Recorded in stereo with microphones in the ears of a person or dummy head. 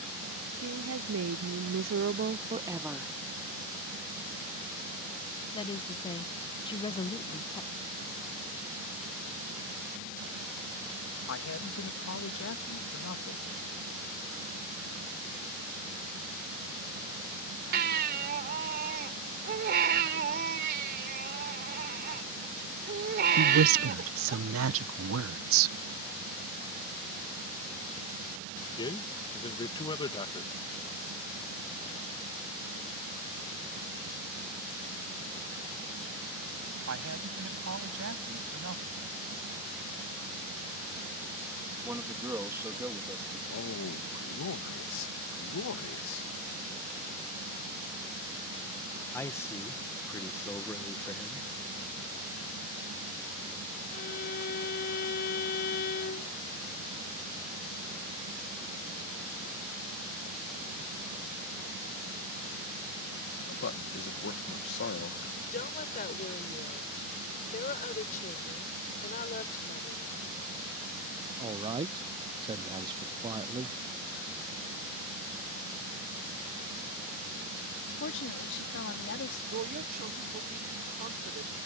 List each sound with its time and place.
0.6 s a woman speaking: 80° right; by 3.1 s 5° left (ahead or behind)
5.5 s a woman speaking: 20° left (ahead or behind)
11.3 s a man speaking: 85° left
17.7 s a baby crying: 50° right (ahead or behind)
23.4 s a woman speaking: 75° right (ahead or behind)
28.7 s a man speaking: 20° left (ahead or behind)
36.9 s a man speaking: 75° right (ahead or behind)
41.8 s a man speaking: 5° right (ahead or behind)
43.5 s a man speaking: 65° left (ahead or behind)
49.1 s a man speaking: 5° left (ahead or behind)
53.9 s a violin: 55° left (ahead or behind)
63.5 s a man speaking: 50° left (ahead or behind)
65.5 s a woman speaking: 55° left (ahead or behind)
71.4 s a man speaking: 25° right (ahead or behind)
78.0 s a woman speaking: 75° left (ahead or behind)
79.5 s a woman speaking: 50° right (ahead or behind)